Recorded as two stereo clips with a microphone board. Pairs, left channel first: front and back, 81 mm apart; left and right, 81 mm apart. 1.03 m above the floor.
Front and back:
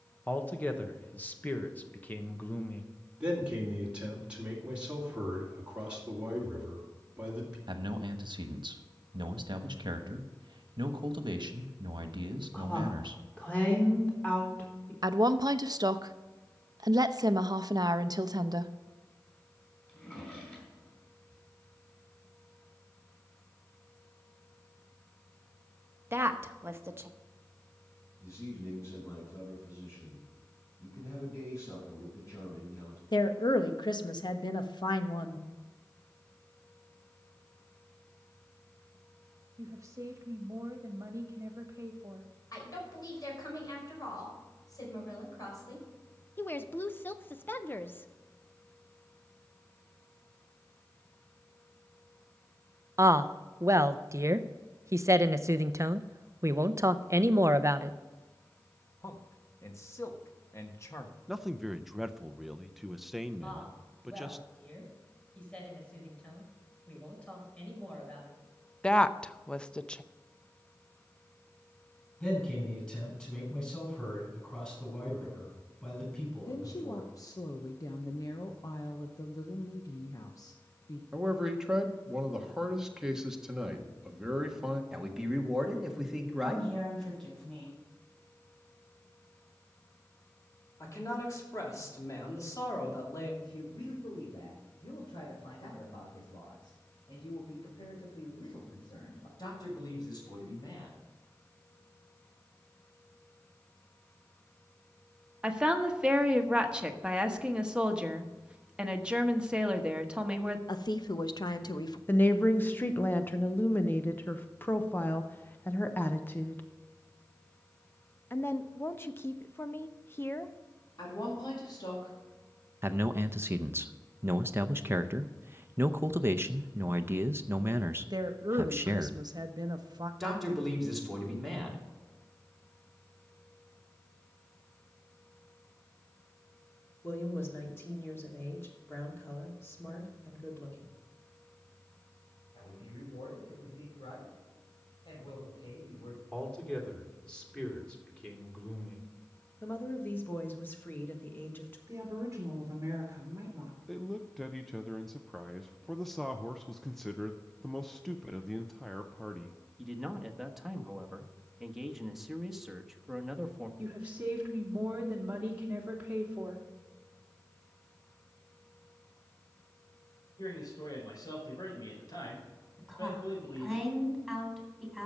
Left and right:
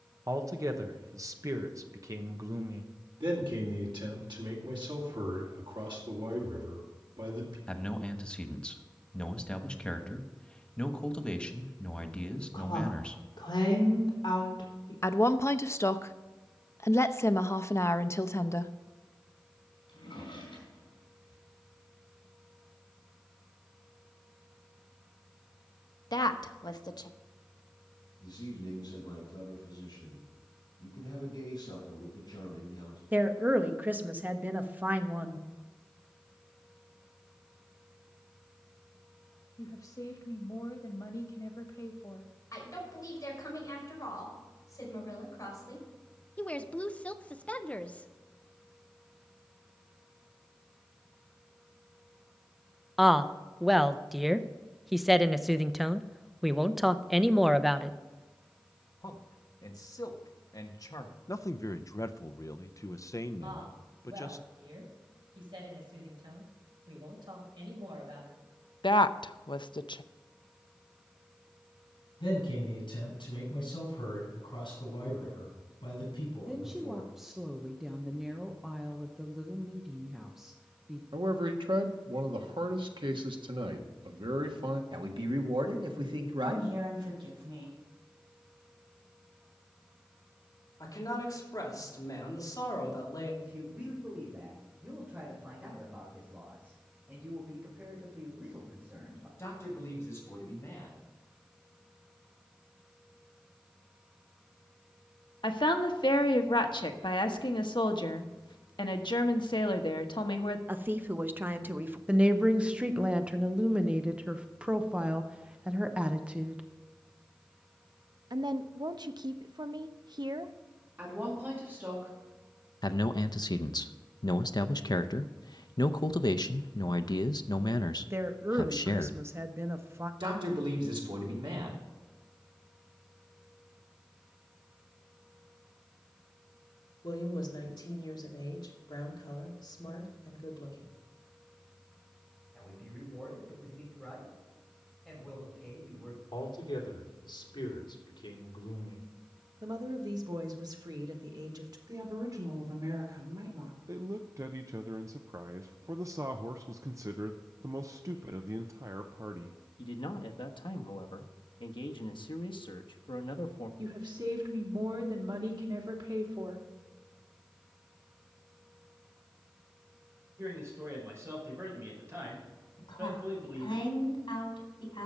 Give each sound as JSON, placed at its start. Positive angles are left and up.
{"t": 0.3, "sound": "a man speaking", "azimuth_deg": -60, "distance_m": 1.1}
{"t": 3.2, "sound": "a man speaking", "azimuth_deg": -105, "distance_m": 2.5}
{"t": 7.7, "sound": "a man speaking", "azimuth_deg": 165, "distance_m": 1.1}
{"t": 12.4, "sound": "a woman speaking", "azimuth_deg": 70, "distance_m": 4.0}
{"t": 15.0, "sound": "a woman speaking", "azimuth_deg": 145, "distance_m": 0.6}
{"t": 19.9, "sound": "a drawer", "azimuth_deg": 75, "distance_m": 5.0}
{"t": 26.1, "sound": "a woman speaking", "azimuth_deg": 120, "distance_m": 0.9}
{"t": 28.2, "sound": "a man speaking", "azimuth_deg": 50, "distance_m": 6.0}
{"t": 33.1, "sound": "a woman speaking", "azimuth_deg": -25, "distance_m": 1.0}
{"t": 39.6, "sound": "a woman speaking", "azimuth_deg": 135, "distance_m": 1.3}
{"t": 42.5, "sound": "a woman speaking", "azimuth_deg": 40, "distance_m": 5.0}
{"t": 46.4, "sound": "a woman speaking", "azimuth_deg": 35, "distance_m": 0.7}
{"t": 53.0, "sound": "a woman speaking", "azimuth_deg": 180, "distance_m": 0.5}
{"t": 59.0, "sound": "a man speaking", "azimuth_deg": 55, "distance_m": 1.3}
{"t": 61.3, "sound": "a man speaking", "azimuth_deg": 95, "distance_m": 0.6}
{"t": 63.4, "sound": "a woman speaking", "azimuth_deg": -75, "distance_m": 4.5}
{"t": 68.8, "sound": "a woman speaking", "azimuth_deg": 80, "distance_m": 0.5}
{"t": 72.2, "sound": "a man speaking", "azimuth_deg": 80, "distance_m": 6.0}
{"t": 76.5, "sound": "a woman speaking", "azimuth_deg": -5, "distance_m": 0.9}
{"t": 81.1, "sound": "a man speaking", "azimuth_deg": -95, "distance_m": 1.4}
{"t": 84.9, "sound": "a man speaking", "azimuth_deg": -95, "distance_m": 1.7}
{"t": 86.4, "sound": "a woman speaking", "azimuth_deg": -70, "distance_m": 4.5}
{"t": 90.8, "sound": "a man speaking", "azimuth_deg": 50, "distance_m": 3.0}
{"t": 93.4, "sound": "a man speaking", "azimuth_deg": -20, "distance_m": 4.0}
{"t": 99.4, "sound": "a man speaking", "azimuth_deg": 30, "distance_m": 6.0}
{"t": 105.4, "sound": "a woman speaking", "azimuth_deg": 105, "distance_m": 1.1}
{"t": 110.7, "sound": "a woman speaking", "azimuth_deg": -25, "distance_m": 0.8}
{"t": 112.1, "sound": "a woman speaking", "azimuth_deg": -30, "distance_m": 0.8}
{"t": 118.3, "sound": "a woman speaking", "azimuth_deg": -60, "distance_m": 0.7}
{"t": 121.0, "sound": "a woman speaking", "azimuth_deg": -25, "distance_m": 2.5}
{"t": 122.8, "sound": "a man speaking", "azimuth_deg": 120, "distance_m": 0.5}
{"t": 128.1, "sound": "a woman speaking", "azimuth_deg": -150, "distance_m": 0.9}
{"t": 130.2, "sound": "a man speaking", "azimuth_deg": -90, "distance_m": 3.0}
{"t": 137.0, "sound": "a woman speaking", "azimuth_deg": 60, "distance_m": 2.5}
{"t": 142.5, "sound": "a man speaking", "azimuth_deg": 0, "distance_m": 6.0}
{"t": 146.3, "sound": "a man speaking", "azimuth_deg": 80, "distance_m": 2.5}
{"t": 149.6, "sound": "a woman speaking", "azimuth_deg": -60, "distance_m": 1.7}
{"t": 151.9, "sound": "a woman speaking", "azimuth_deg": -125, "distance_m": 3.0}
{"t": 153.9, "sound": "a man speaking", "azimuth_deg": -85, "distance_m": 0.6}
{"t": 159.8, "sound": "a man speaking", "azimuth_deg": 95, "distance_m": 1.1}
{"t": 163.8, "sound": "a woman speaking", "azimuth_deg": -110, "distance_m": 2.5}
{"t": 170.4, "sound": "a man speaking", "azimuth_deg": -35, "distance_m": 5.0}
{"t": 172.8, "sound": "a woman speaking", "azimuth_deg": 85, "distance_m": 4.0}